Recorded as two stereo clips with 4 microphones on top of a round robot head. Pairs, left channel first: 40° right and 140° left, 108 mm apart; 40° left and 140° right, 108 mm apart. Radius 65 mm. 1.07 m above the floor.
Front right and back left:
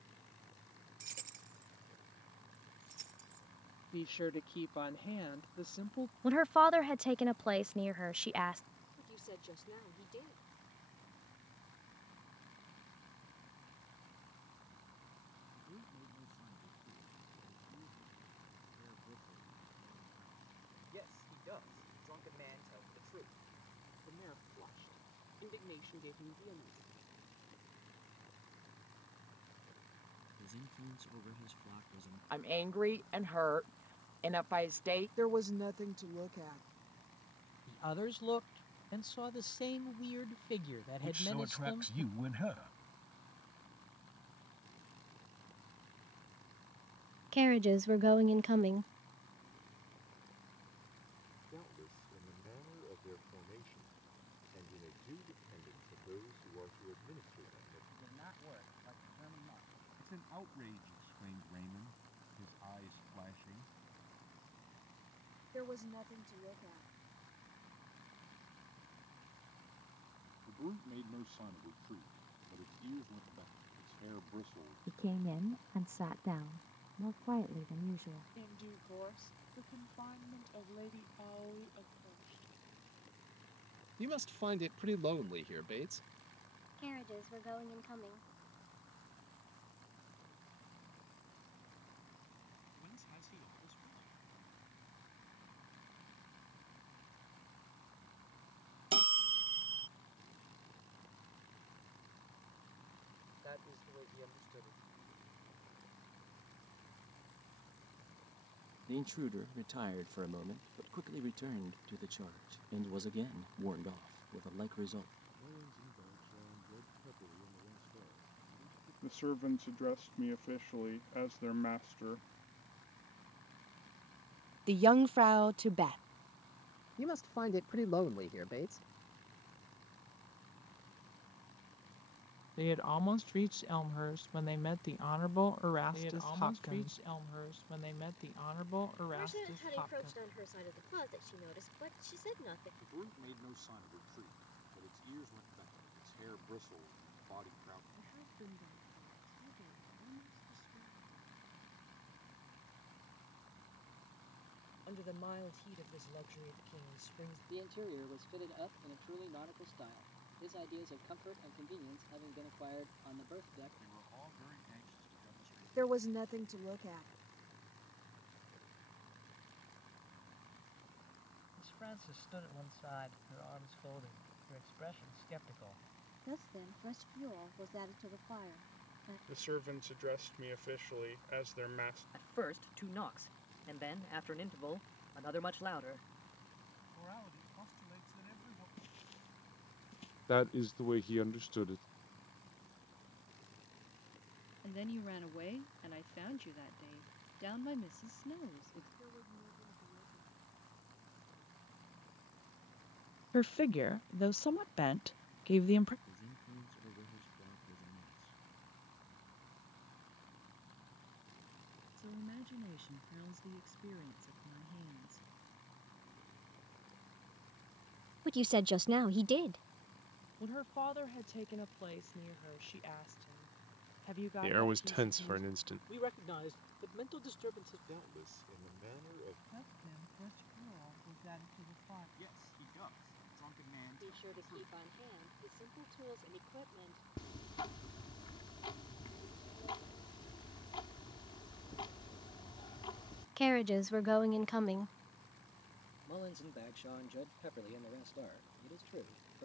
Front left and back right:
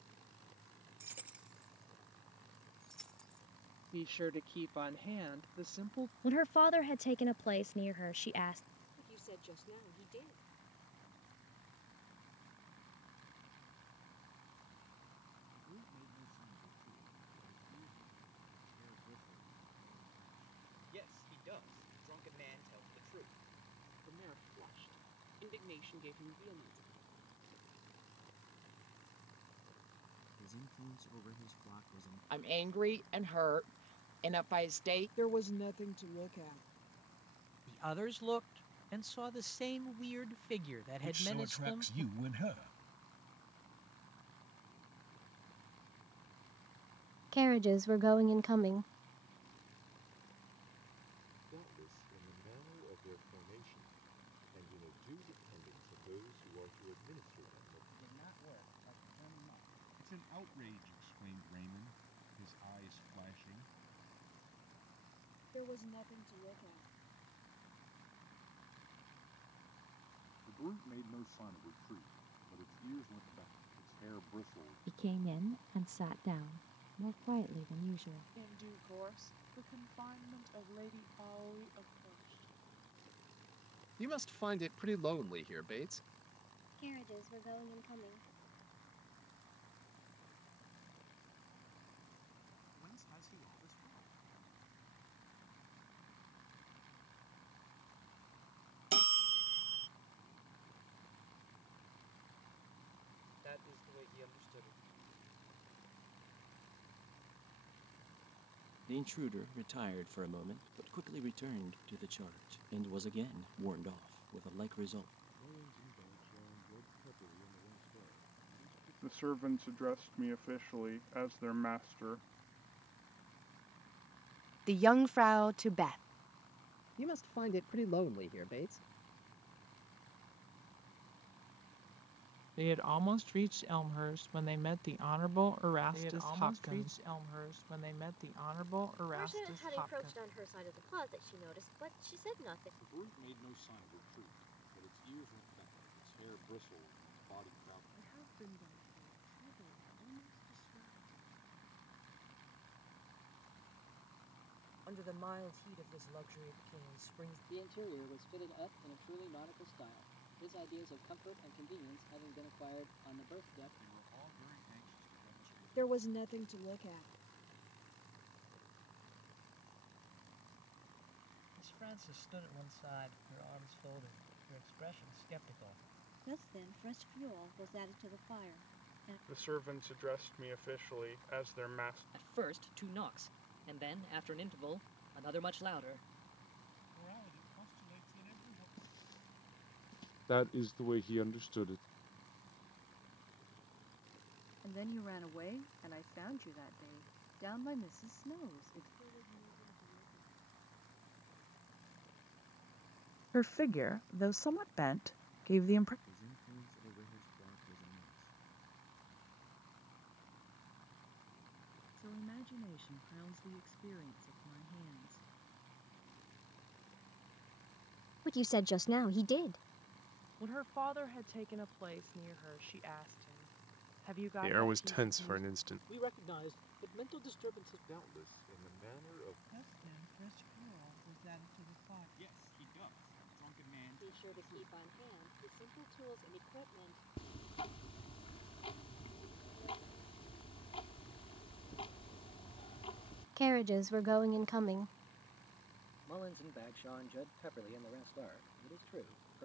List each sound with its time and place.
1.0 s keys jangling: 150° left; by 3.5 s 125° left
3.9 s a woman speaking: 90° right
6.2 s a woman speaking: 55° left
9.0 s a woman speaking: 5° left
15.6 s a man speaking: 160° right
20.9 s a man speaking: 155° right
24.1 s a woman speaking: 100° right
30.4 s a man speaking: 105° left
32.3 s a woman speaking: 150° right
35.2 s a woman speaking: 80° left
37.7 s a man speaking: 45° right
41.0 s a man speaking: 145° right
47.3 s a woman speaking: 160° left
51.5 s a man speaking: 125° right
57.9 s a man speaking: 65° left
60.0 s a man speaking: 150° right
65.5 s a woman speaking: 80° left
70.5 s a man speaking: 105° left
74.9 s a woman speaking: 155° right
78.3 s a woman speaking: 85° right
84.0 s a man speaking: 130° left
86.8 s a woman speaking: 35° left
92.8 s a man speaking: 20° right
98.9 s a bell: 175° right
103.4 s a man speaking: 165° right
108.9 s a man speaking: 170° right
115.4 s a man speaking: 85° left
119.0 s a man speaking: 60° right
124.7 s a woman speaking: 140° left
127.0 s a man speaking: 20° left
132.6 s a woman speaking: 95° right
135.9 s a woman speaking: 80° right
139.1 s a woman speaking: 60° right
142.8 s a man speaking: 85° left
147.9 s a woman speaking: 130° left
154.9 s a woman speaking: 70° right
157.5 s a man speaking: 90° left
163.8 s a man speaking: 130° right
165.8 s a woman speaking: 75° left
171.6 s a man speaking: 125° right
176.3 s a woman speaking: 165° right
179.3 s a man speaking: 145° left
182.1 s a man speaking: 115° right
186.9 s a man speaking: 20° left
188.8 s footsteps: 15° right; by 190.1 s 10° right
190.3 s a man speaking: straight ahead
194.6 s a woman speaking: 20° right
199.0 s a woman speaking: 65° left
203.3 s a woman speaking: 20° right
206.1 s a man speaking: 20° right
212.0 s a woman speaking: 125° left
218.2 s a woman speaking: 95° left
220.4 s a woman speaking: 65° right
224.4 s a man speaking: 170° left
225.9 s a man speaking: straight ahead
227.9 s a man speaking: 120° left
229.5 s a woman speaking: 150° right
232.2 s a man speaking: 15° left
234.0 s a woman speaking: 90° left
237.2 s ticking: 5° left
243.4 s a woman speaking: 130° right
246.1 s a man speaking: 30° right